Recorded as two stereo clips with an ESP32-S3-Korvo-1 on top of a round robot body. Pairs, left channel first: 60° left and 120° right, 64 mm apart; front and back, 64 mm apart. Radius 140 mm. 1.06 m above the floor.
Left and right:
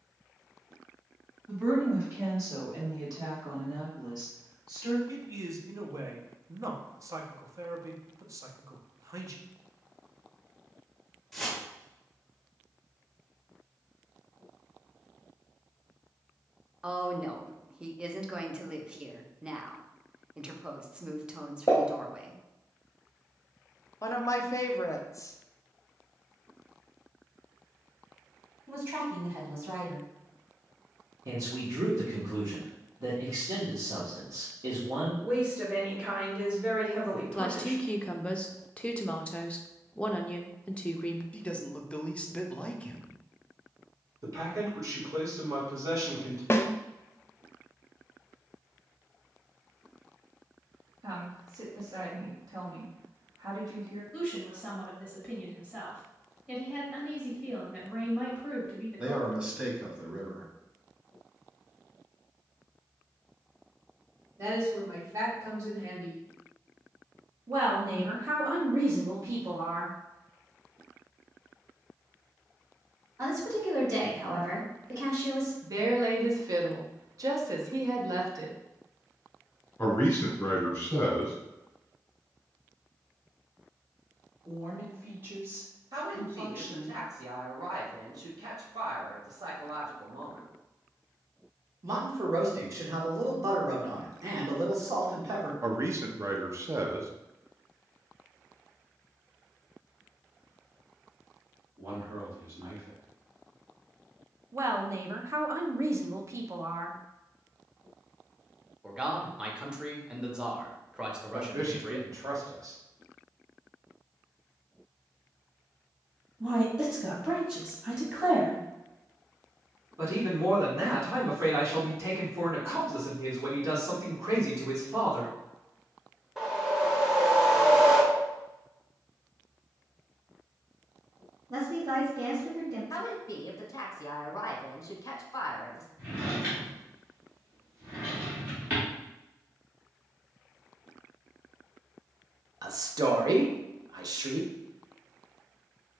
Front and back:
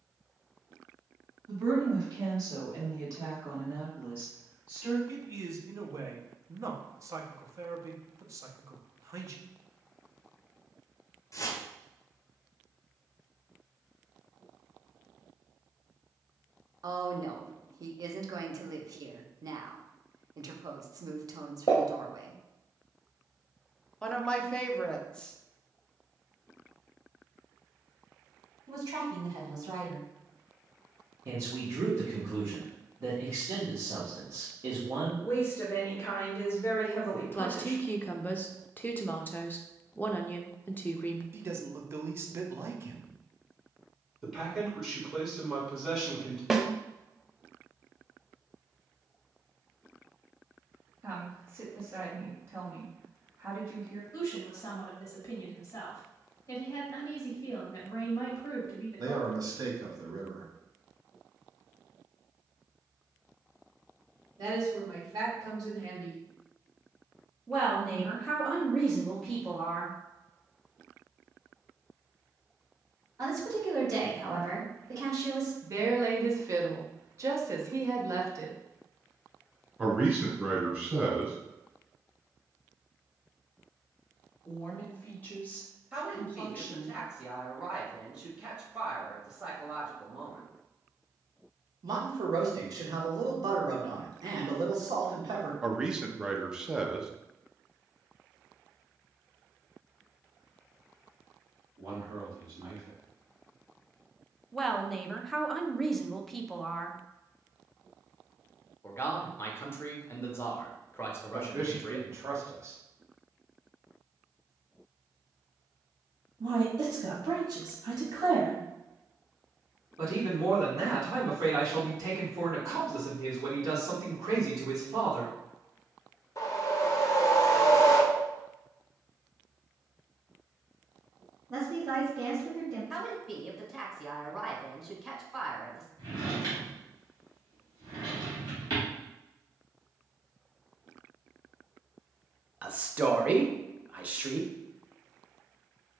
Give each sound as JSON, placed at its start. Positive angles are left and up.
{"t": 1.5, "sound": "a woman speaking", "azimuth_deg": 180, "distance_m": 1.3}
{"t": 5.1, "sound": "a man speaking", "azimuth_deg": -150, "distance_m": 0.7}
{"t": 11.3, "sound": "a whoosh", "azimuth_deg": -25, "distance_m": 0.7}
{"t": 16.8, "sound": "a woman speaking", "azimuth_deg": 165, "distance_m": 0.6}
{"t": 21.7, "sound": "a pop", "azimuth_deg": 10, "distance_m": 0.6}
{"t": 24.0, "sound": "a woman speaking", "azimuth_deg": 70, "distance_m": 0.6}
{"t": 28.7, "sound": "a woman speaking", "azimuth_deg": -170, "distance_m": 1.5}
{"t": 31.2, "sound": "a man speaking", "azimuth_deg": -140, "distance_m": 1.2}
{"t": 35.2, "sound": "a woman speaking", "azimuth_deg": -45, "distance_m": 1.1}
{"t": 37.3, "sound": "a woman speaking", "azimuth_deg": 10, "distance_m": 0.5}
{"t": 41.3, "sound": "a man speaking", "azimuth_deg": 130, "distance_m": 0.6}
{"t": 44.2, "sound": "a man speaking", "azimuth_deg": -100, "distance_m": 1.4}
{"t": 46.5, "sound": "a snare drum", "azimuth_deg": 95, "distance_m": 0.5}
{"t": 51.0, "sound": "a woman speaking", "azimuth_deg": -125, "distance_m": 1.4}
{"t": 54.1, "sound": "a woman speaking", "azimuth_deg": -45, "distance_m": 1.1}
{"t": 59.0, "sound": "a man speaking", "azimuth_deg": 170, "distance_m": 1.1}
{"t": 64.4, "sound": "a woman speaking", "azimuth_deg": -155, "distance_m": 1.9}
{"t": 67.5, "sound": "a woman speaking", "azimuth_deg": -85, "distance_m": 0.8}
{"t": 73.2, "sound": "a woman speaking", "azimuth_deg": -150, "distance_m": 1.9}
{"t": 75.6, "sound": "a woman speaking", "azimuth_deg": -140, "distance_m": 0.8}
{"t": 79.8, "sound": "a man speaking", "azimuth_deg": 115, "distance_m": 1.0}
{"t": 84.5, "sound": "a woman speaking", "azimuth_deg": -65, "distance_m": 1.1}
{"t": 85.9, "sound": "a woman speaking", "azimuth_deg": -110, "distance_m": 1.7}
{"t": 91.8, "sound": "a man speaking", "azimuth_deg": -160, "distance_m": 1.0}
{"t": 95.6, "sound": "a man speaking", "azimuth_deg": -105, "distance_m": 0.7}
{"t": 101.8, "sound": "a man speaking", "azimuth_deg": -160, "distance_m": 2.0}
{"t": 104.5, "sound": "a woman speaking", "azimuth_deg": -90, "distance_m": 0.6}
{"t": 108.8, "sound": "a man speaking", "azimuth_deg": -45, "distance_m": 0.9}
{"t": 111.3, "sound": "a man speaking", "azimuth_deg": -140, "distance_m": 1.1}
{"t": 116.4, "sound": "a woman speaking", "azimuth_deg": 175, "distance_m": 1.1}
{"t": 120.0, "sound": "a man speaking", "azimuth_deg": -160, "distance_m": 2.0}
{"t": 126.4, "sound": "a whoosh", "azimuth_deg": -40, "distance_m": 0.8}
{"t": 131.5, "sound": "a woman speaking", "azimuth_deg": -125, "distance_m": 1.5}
{"t": 132.9, "sound": "a woman speaking", "azimuth_deg": 85, "distance_m": 0.8}
{"t": 136.0, "sound": "a drawer", "azimuth_deg": -175, "distance_m": 0.7}
{"t": 142.6, "sound": "a man speaking", "azimuth_deg": -110, "distance_m": 0.6}